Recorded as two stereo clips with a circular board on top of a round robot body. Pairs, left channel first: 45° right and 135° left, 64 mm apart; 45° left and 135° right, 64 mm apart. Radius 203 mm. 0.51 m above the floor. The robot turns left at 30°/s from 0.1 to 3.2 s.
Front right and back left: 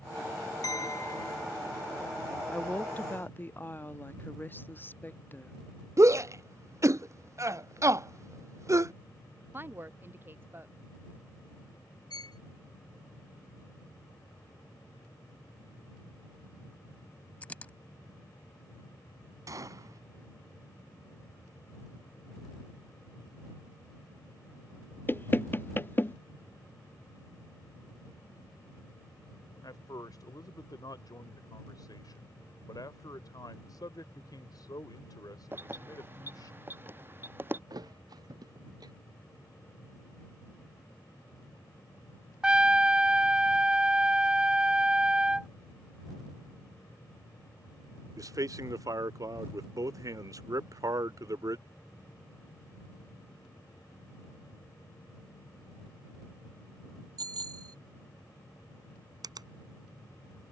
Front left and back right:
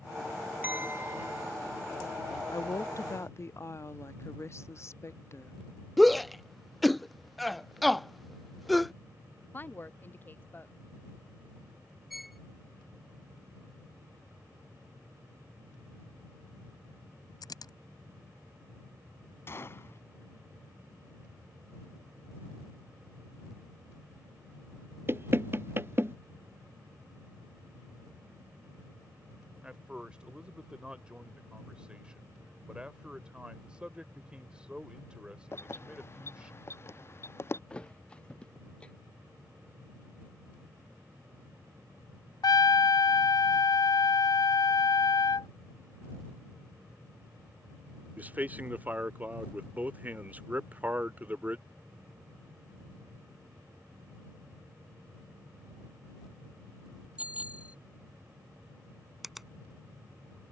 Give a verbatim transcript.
I walked about the aisle like a restless spectre. Fine work indicates both. At first, Elizabeth did not join the conversation, but after a time, the subject became so interesting that she made a few sheets. Is facing the fire cloud with both hands gripped hard to the bridge.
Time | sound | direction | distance
0.6 | a clink | 70° right | ?
2.5 | a woman speaking | 30° left | ?
6.0 | a shout | 135° left | ?
9.5 | a woman speaking | 95° left | ?
12.1 | a violin | 45° right | ?
17.4 | a dropped coin | 25° left | ?
19.5 | a gunshot | 100° left | ?
25.1 | knocking | 95° right | ?
29.6 | a man speaking | 60° right | ?
35.5 | keys jangling | 85° left | ?
37.7 | a thud | 120° left | ?
42.4 | a trumpet | 60° left | ?
48.2 | a man speaking | 160° left | ?
57.2 | a bicycle bell | 150° left | ?
59.2 | a finger snap | 140° left | ?